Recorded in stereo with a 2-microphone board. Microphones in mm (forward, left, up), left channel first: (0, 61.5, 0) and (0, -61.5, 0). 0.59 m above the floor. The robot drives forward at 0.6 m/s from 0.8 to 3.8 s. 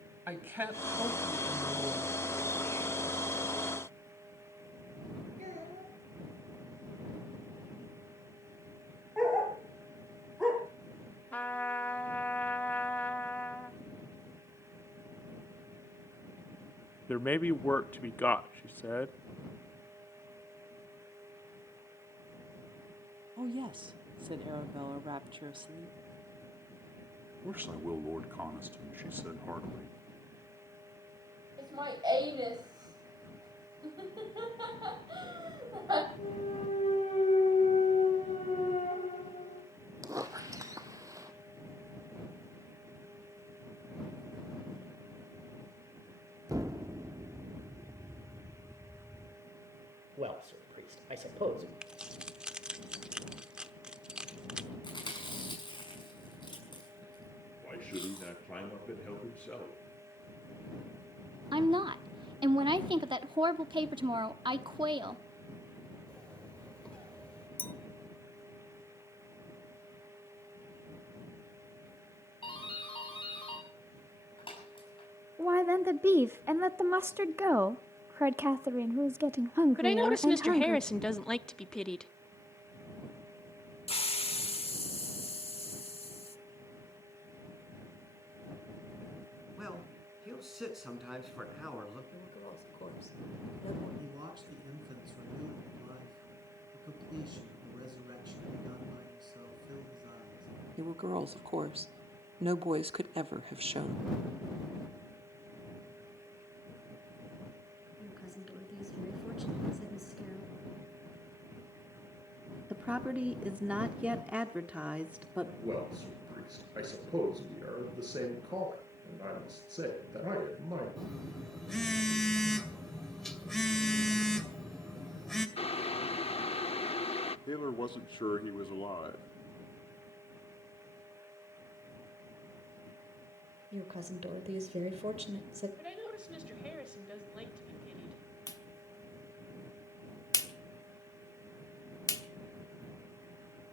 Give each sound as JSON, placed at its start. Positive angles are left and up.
{"t": 0.3, "sound": "a woman speaking", "side_deg": -20, "distance_m": 4.0}
{"t": 5.4, "sound": "a child speaking", "side_deg": -85, "distance_m": 7.0}
{"t": 9.2, "sound": "a dog barking", "side_deg": -5, "distance_m": 5.5}
{"t": 11.3, "sound": "a trumpet", "side_deg": 15, "distance_m": 1.1}
{"t": 17.1, "sound": "a man speaking", "side_deg": 15, "distance_m": 0.6}
{"t": 23.4, "sound": "a woman speaking", "side_deg": -45, "distance_m": 0.9}
{"t": 27.4, "sound": "a man speaking", "side_deg": -15, "distance_m": 1.3}
{"t": 31.6, "sound": "laughter", "side_deg": -35, "distance_m": 4.0}
{"t": 36.1, "sound": "a clunk", "side_deg": 75, "distance_m": 2.5}
{"t": 40.0, "sound": "a squeak", "side_deg": -30, "distance_m": 1.7}
{"t": 46.5, "sound": "an explosion", "side_deg": -30, "distance_m": 0.8}
{"t": 50.2, "sound": "a man speaking", "side_deg": -65, "distance_m": 2.0}
{"t": 51.8, "sound": "keys jangling", "side_deg": -5, "distance_m": 0.8}
{"t": 54.8, "sound": "chewing", "side_deg": 40, "distance_m": 6.0}
{"t": 57.6, "sound": "a man speaking", "side_deg": 10, "distance_m": 9.5}
{"t": 61.5, "sound": "a woman speaking", "side_deg": -40, "distance_m": 1.0}
{"t": 66.1, "sound": "a bird", "side_deg": 10, "distance_m": 5.5}
{"t": 67.6, "sound": "a clink", "side_deg": 20, "distance_m": 0.6}
{"t": 72.4, "sound": "a doorbell", "side_deg": 45, "distance_m": 7.0}
{"t": 75.4, "sound": "a woman speaking", "side_deg": -20, "distance_m": 0.6}
{"t": 79.8, "sound": "a woman speaking", "side_deg": 5, "distance_m": 0.7}
{"t": 83.9, "sound": "a hiss", "side_deg": 55, "distance_m": 0.9}
{"t": 89.6, "sound": "a man speaking", "side_deg": -5, "distance_m": 6.0}
{"t": 92.1, "sound": "a woman speaking", "side_deg": 60, "distance_m": 2.0}
{"t": 94.0, "sound": "a man speaking", "side_deg": -40, "distance_m": 5.5}
{"t": 100.8, "sound": "a woman speaking", "side_deg": -55, "distance_m": 0.9}
{"t": 108.0, "sound": "a woman speaking", "side_deg": -5, "distance_m": 6.5}
{"t": 112.7, "sound": "a woman speaking", "side_deg": -10, "distance_m": 1.2}
{"t": 115.6, "sound": "a man speaking", "side_deg": -35, "distance_m": 9.5}
{"t": 121.0, "sound": "a phone buzzing", "side_deg": 5, "distance_m": 2.0}
{"t": 125.6, "sound": "boiling", "side_deg": 55, "distance_m": 0.6}
{"t": 127.5, "sound": "a man speaking", "side_deg": 40, "distance_m": 1.4}
{"t": 133.7, "sound": "a woman speaking", "side_deg": -60, "distance_m": 2.5}
{"t": 135.8, "sound": "a woman speaking", "side_deg": -10, "distance_m": 3.5}
{"t": 138.5, "sound": "a clap", "side_deg": 30, "distance_m": 1.1}